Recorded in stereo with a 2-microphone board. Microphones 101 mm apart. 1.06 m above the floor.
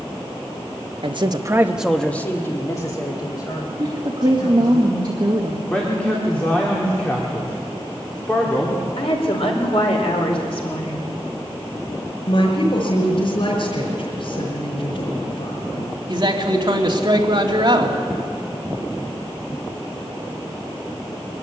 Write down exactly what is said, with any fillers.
And since a private soldier seemed to be necessary to his army, but please allow me to go in. Let the captain's eye on his captain. Fargo? I had some unquiet hours this morning. My people seem to dislike strangers, said Major Doyle. He's actually trying to strike Roger out.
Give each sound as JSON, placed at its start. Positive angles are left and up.
{"t": 1.0, "sound": "a man speaking", "side_deg": -60, "distance_m": 1.3}
{"t": 3.8, "sound": "a woman speaking", "side_deg": -45, "distance_m": 2.0}
{"t": 5.7, "sound": "a man speaking", "side_deg": 15, "distance_m": 3.0}
{"t": 9.0, "sound": "a woman speaking", "side_deg": 70, "distance_m": 4.0}
{"t": 12.3, "sound": "a woman speaking", "side_deg": 60, "distance_m": 5.5}
{"t": 16.1, "sound": "a man speaking", "side_deg": -45, "distance_m": 2.5}